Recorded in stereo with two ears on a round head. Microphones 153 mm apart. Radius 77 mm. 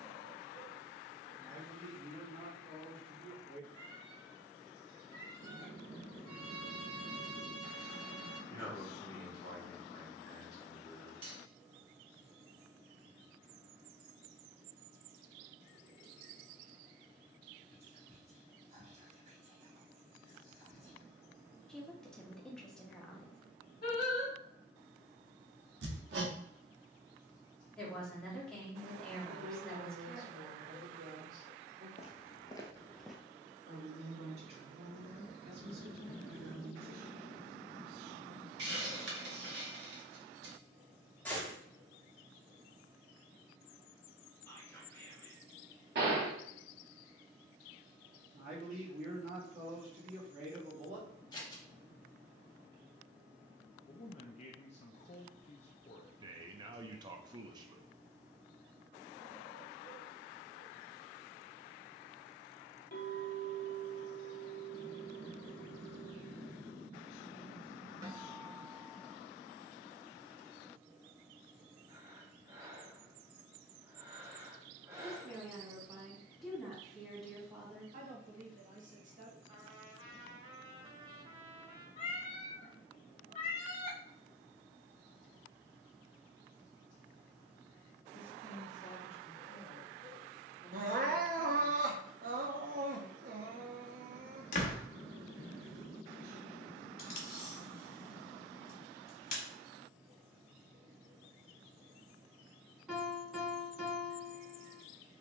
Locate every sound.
1.4 s a man speaking: 10° right (ahead or behind), 0.9 m; by 3.6 s 45° right (ahead or behind), 1.7 m
3.7 s a cat meowing: 20° right (ahead or behind), 1.5 m
6.2 s a violin: 55° right (ahead or behind), 1.8 m
8.5 s a man speaking: 25° left (ahead or behind), 1.7 m
11.2 s cutlery clinking: 35° right (ahead or behind), 1.2 m
17.7 s whispering: 40° right (ahead or behind), 1.4 m
21.7 s a woman speaking: 5° left (ahead or behind), 0.7 m
23.8 s singing: 60° left (ahead or behind), 1.6 m
25.8 s hammering: 70° right (ahead or behind), 0.9 m
27.8 s a woman speaking: 5° left (ahead or behind), 1.6 m
29.3 s a woman speaking: 55° right (ahead or behind), 1.8 m
32.0 s footsteps: 40° left (ahead or behind), 0.9 m; by 33.2 s 5° right (ahead or behind), 0.8 m
33.7 s a woman speaking: 65° right (ahead or behind), 2 m
38.6 s a hiss: 75° right (ahead or behind), 1.5 m
41.2 s a gunshot: 10° left (ahead or behind), 1.5 m
44.5 s whispering: 15° left (ahead or behind), 1.4 m
46.0 s a gunshot: 65° right (ahead or behind), 1.1 m
48.3 s a man speaking: 50° right (ahead or behind), 1.7 m
51.3 s scissors: 30° left (ahead or behind), 1.2 m
53.9 s a man speaking: 40° left (ahead or behind), 0.5 m
56.2 s a man speaking: 25° right (ahead or behind), 0.6 m
62.9 s a clink: 55° left (ahead or behind), 1.1 m
68.0 s a guitar: 25° right (ahead or behind), 1.2 m
71.9 s breathing: 15° right (ahead or behind), 1.7 m
75.0 s a woman speaking: centre (ahead or behind), 2 m
77.9 s a woman speaking: 45° right (ahead or behind), 1.5 m
79.5 s a trumpet: 30° right (ahead or behind), 1.1 m
82.0 s a cat meowing: 45° left (ahead or behind), 0.8 m
88.1 s a woman speaking: 45° left (ahead or behind), 1.0 m
90.7 s crying: 50° right (ahead or behind), 0.6 m
94.5 s a door slam: 50° left (ahead or behind), 0.8 m
97.0 s tape being pulled: 60° left (ahead or behind), 1.8 m
102.9 s a piano: 5° right (ahead or behind), 1.8 m